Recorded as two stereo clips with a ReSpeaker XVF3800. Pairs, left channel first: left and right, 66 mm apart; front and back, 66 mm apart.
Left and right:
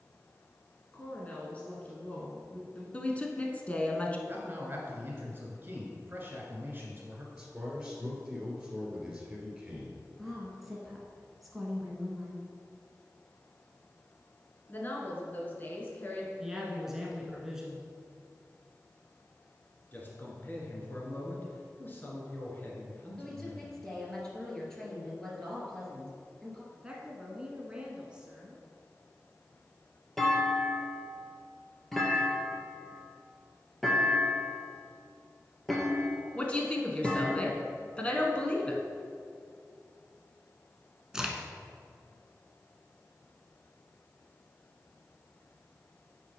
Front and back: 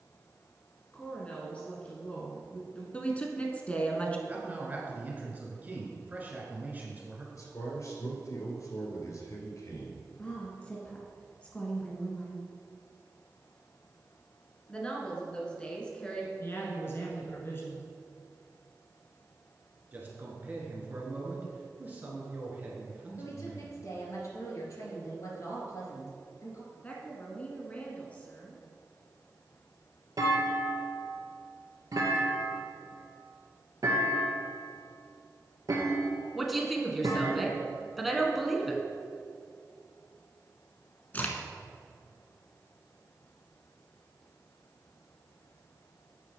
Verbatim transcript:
Coronel was left alone. So he took next day a much About an hour after the entrance of the king, fresh acclamations were heard. Squire smote the oak floor with his heavy cane. Ah, said Puck, squatting by Moonlight. The novels of those days carried... The Abbey was amply provisioned. Just compare him for a moment with some of your heavy hunting. So we took next day a much earlier train than was at all pleasant, and called back to Rowena Randall, sir. What do you think of yourself, eh? But I don't believe it.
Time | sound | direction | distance
0.9 | a woman speaking | 50° left | 1.3 m
2.9 | a woman speaking | 45° left | 1.1 m
4.3 | a man speaking | 130° right | 2 m
7.3 | a man speaking | 10° right | 2.5 m
10.2 | a woman speaking | 5° right | 1.7 m
14.7 | a woman speaking | 60° left | 1.7 m
16.4 | a man speaking | 10° right | 1.3 m
19.9 | a man speaking | 135° left | 2 m
23.2 | a woman speaking | 10° left | 2.5 m
26.7 | a woman speaking | 35° right | 1.5 m
30.2 | a clunk | straight behind | 1.7 m
36.4 | a woman speaking | 95° left | 1.1 m
41.1 | a crack | 20° right | 1.0 m